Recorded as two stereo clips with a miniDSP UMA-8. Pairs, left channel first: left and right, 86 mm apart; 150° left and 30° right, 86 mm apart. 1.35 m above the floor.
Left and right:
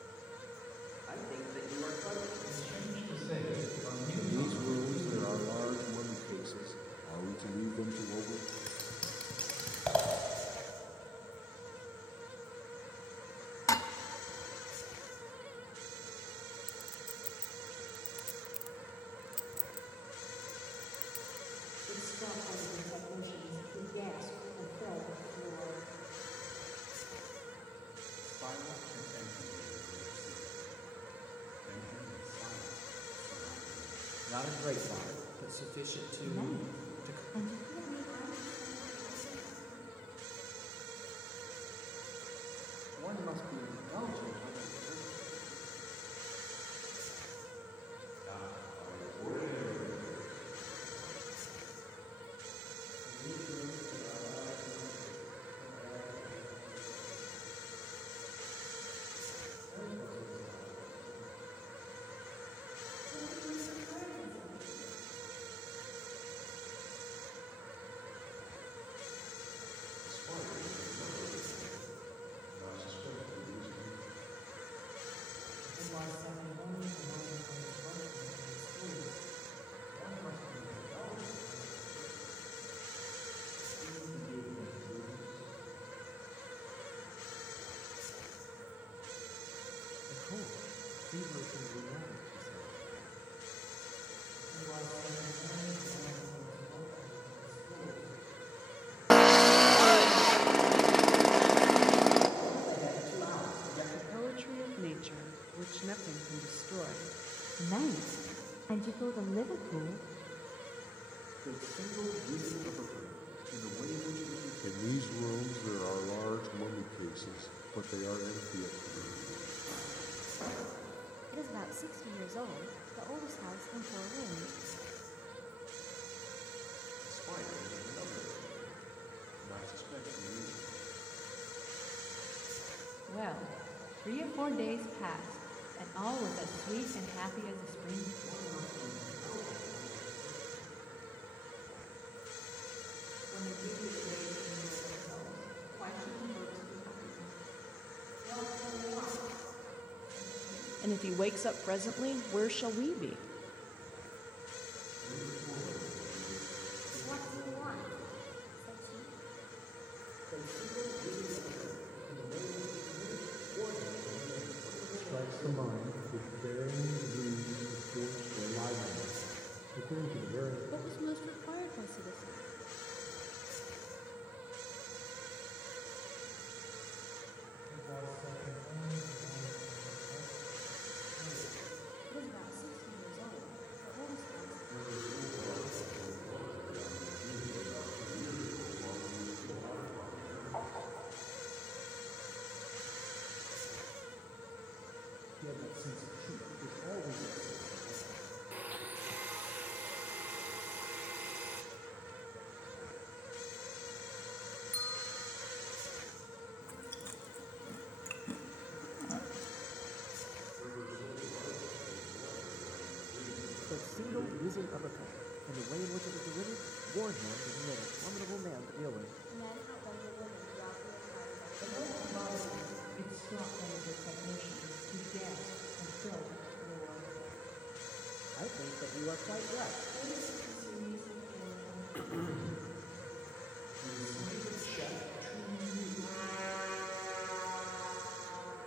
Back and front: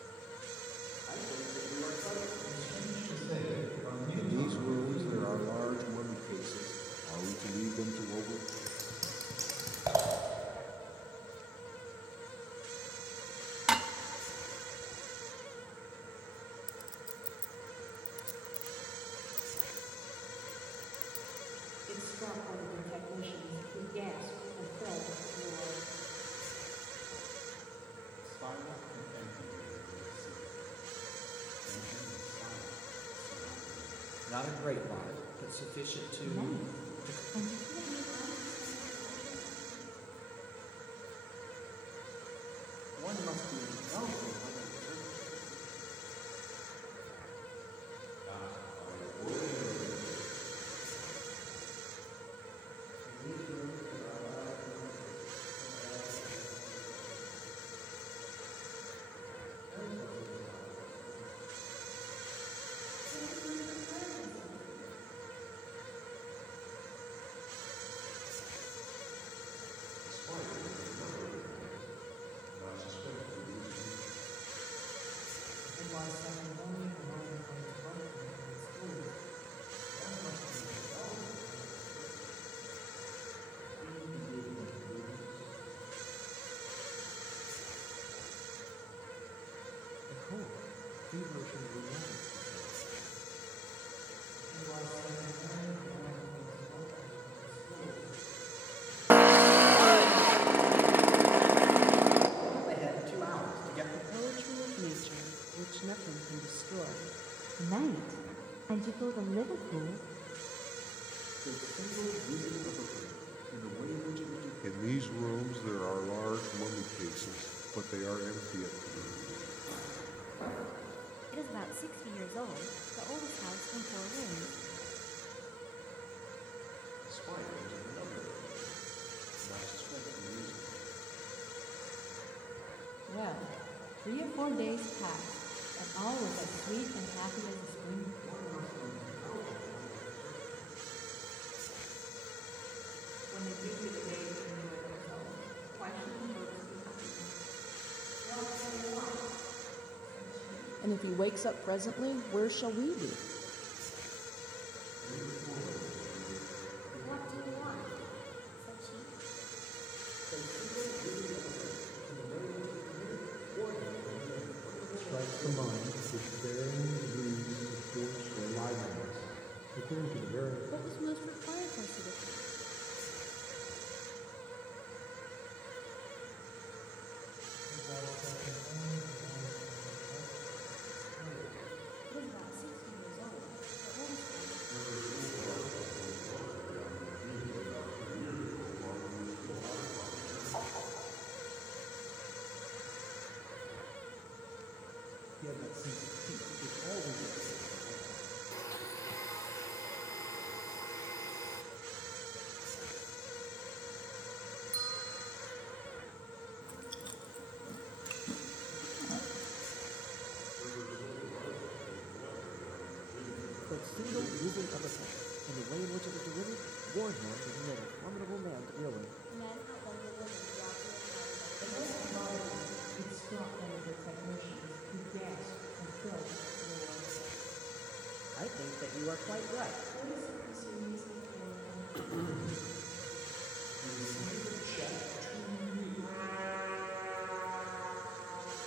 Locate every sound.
1.1 s a woman speaking: 175° right, 3.5 m
2.4 s a man speaking: 5° right, 6.5 m
4.2 s a man speaking: 60° right, 1.3 m
7.1 s a man speaking: 70° left, 1.1 m
8.5 s scissors: 15° left, 2.5 m
13.7 s dishes clattering: 55° left, 0.6 m
16.7 s a clink: 175° right, 0.6 m
21.9 s a woman speaking: 40° left, 3.5 m
28.2 s a man speaking: 30° right, 3 m
34.3 s a man speaking: 145° right, 1.8 m
36.2 s a woman speaking: 25° left, 1.2 m
37.7 s a woman speaking: 30° left, 3.5 m
43.0 s a man speaking: 70° right, 2.5 m
48.2 s a man speaking: 145° left, 7.5 m
53.0 s a man speaking: 130° right, 6.5 m
59.7 s a man speaking: 95° right, 7 m
63.1 s a woman speaking: 25° left, 6 m
70.0 s a man speaking: 75° right, 5 m
75.6 s a man speaking: 90° right, 3.5 m
79.9 s a man speaking: 10° left, 6 m
83.8 s a man speaking: 175° left, 3.5 m
90.1 s a man speaking: 45° right, 1.1 m
94.4 s a man speaking: 135° left, 9.5 m
99.1 s a drill: 5° left, 0.6 m
102.4 s a man speaking: 65° left, 3.5 m
103.9 s a woman speaking: 10° right, 0.8 m
107.6 s a woman speaking: 25° left, 0.8 m
111.5 s a man speaking: 35° right, 1.8 m
114.6 s a man speaking: 70° left, 0.9 m
118.8 s footsteps: 175° left, 9 m; by 121.0 s straight behind, 11.5 m
121.3 s a woman speaking: 140° right, 1.1 m
127.0 s a man speaking: 40° right, 2 m
133.1 s a woman speaking: 170° left, 1.5 m
138.2 s a man speaking: 135° right, 4.5 m
143.3 s a woman speaking: 40° left, 3.5 m
148.2 s a woman speaking: 165° right, 6 m
150.8 s a woman speaking: 170° left, 0.5 m
155.0 s a man speaking: 90° right, 8 m
157.0 s a woman speaking: 155° left, 2.5 m
160.3 s a man speaking: 155° right, 4 m
164.9 s a man speaking: 145° right, 1.4 m
170.7 s a woman speaking: 125° left, 0.9 m
177.6 s a man speaking: 25° left, 6.5 m
182.1 s a woman speaking: 130° left, 2.5 m
184.7 s a man speaking: 70° right, 10 m
190.5 s tapping: 145° left, 1.5 m
195.4 s a man speaking: 85° right, 1.5 m
198.5 s a blender: 160° right, 0.7 m
204.7 s a bell: 20° left, 0.7 m
206.6 s chewing: 150° left, 0.8 m
210.6 s a man speaking: 145° right, 5.5 m
213.7 s a man speaking: 40° right, 0.7 m
219.3 s a woman speaking: 130° left, 1.8 m
221.6 s a woman speaking: 25° right, 7 m
223.0 s a woman speaking: 15° left, 1.8 m
228.4 s a woman speaking: 55° left, 1.0 m
229.9 s a woman speaking: 165° right, 4.5 m
231.9 s throat clearing: 155° left, 2 m
233.8 s a man speaking: 25° left, 5 m
236.0 s a trumpet: 25° left, 4 m